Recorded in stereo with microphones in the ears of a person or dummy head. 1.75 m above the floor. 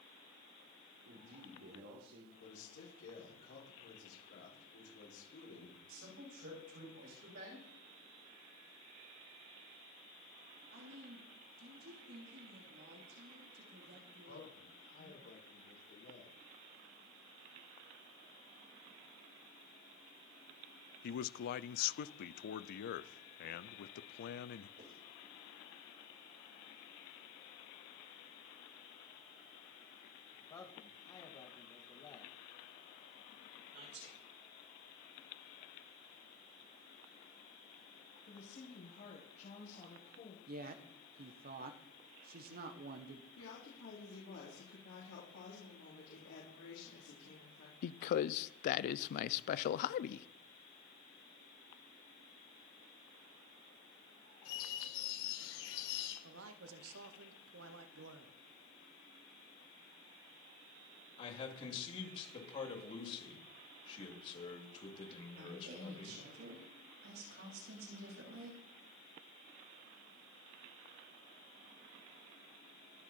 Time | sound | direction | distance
1.1 | a man speaking | 70° right (ahead or behind) | 4 m
2.4 | a man speaking | 60° left (ahead or behind) | 6 m
5.9 | a man speaking | 70° right (ahead or behind) | 7.5 m
10.7 | a woman speaking | 75° right (ahead or behind) | 4 m
14.1 | a man speaking | 75° left (ahead or behind) | 7.5 m
21.0 | a man speaking | 50° left (ahead or behind) | 0.5 m
24.8 | writing | 55° right (ahead or behind) | 7 m
30.4 | a man speaking | 20° left (ahead or behind) | 1.4 m
33.7 | a man speaking | 60° right (ahead or behind) | 6.5 m
38.3 | a woman speaking | 45° left (ahead or behind) | 1.9 m
40.5 | a woman speaking | 50° right (ahead or behind) | 1.1 m
43.3 | a woman speaking | 80° left | 3.5 m
47.8 | a man speaking | 55° left (ahead or behind) | 0.6 m
54.5 | a bird | 70° left (ahead or behind) | 3.5 m
56.2 | a man speaking | 90° right | 1.1 m
61.2 | a man speaking | 35° left (ahead or behind) | 3 m
65.4 | a woman speaking | 85° right | 4 m